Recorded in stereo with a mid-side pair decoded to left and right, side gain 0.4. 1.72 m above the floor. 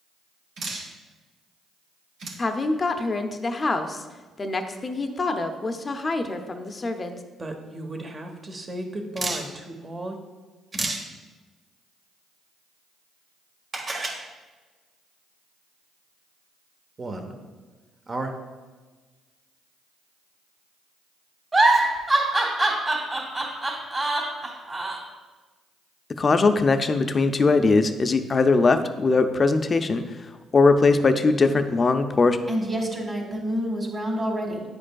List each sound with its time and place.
0.6 s dripping: 65° right, 1.5 m
2.4 s a woman speaking: 35° left, 0.6 m
7.4 s a woman speaking: 30° right, 1.1 m
9.2 s dripping: 30° right, 1.1 m
13.7 s a camera shutter: 45° right, 1.7 m
17.0 s a man speaking: 35° right, 1.0 m
21.5 s a giggle: 25° right, 2.5 m
26.1 s a man speaking: 40° left, 0.5 m
32.5 s a woman speaking: 30° right, 1.8 m